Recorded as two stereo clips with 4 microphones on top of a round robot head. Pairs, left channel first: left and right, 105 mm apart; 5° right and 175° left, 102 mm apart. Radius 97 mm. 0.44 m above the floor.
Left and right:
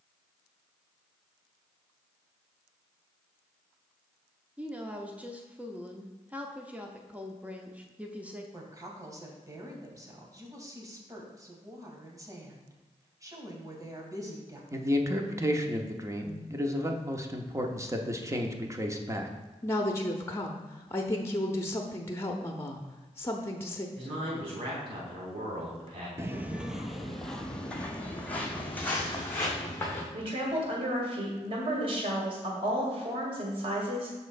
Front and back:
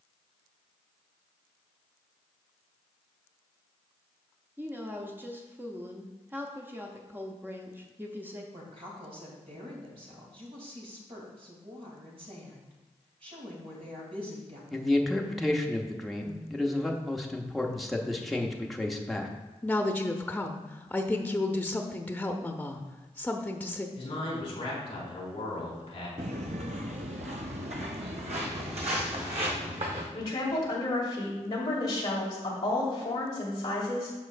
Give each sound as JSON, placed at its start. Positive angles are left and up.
{"t": 4.6, "sound": "a woman speaking", "azimuth_deg": -150, "distance_m": 1.0}
{"t": 8.5, "sound": "a woman speaking", "azimuth_deg": -145, "distance_m": 2.5}
{"t": 14.7, "sound": "a man speaking", "azimuth_deg": -90, "distance_m": 1.0}
{"t": 19.6, "sound": "a woman speaking", "azimuth_deg": 60, "distance_m": 0.8}
{"t": 24.0, "sound": "a man speaking", "azimuth_deg": -50, "distance_m": 3.5}
{"t": 26.2, "sound": "footsteps", "azimuth_deg": -145, "distance_m": 0.5}
{"t": 30.1, "sound": "a woman speaking", "azimuth_deg": -55, "distance_m": 2.5}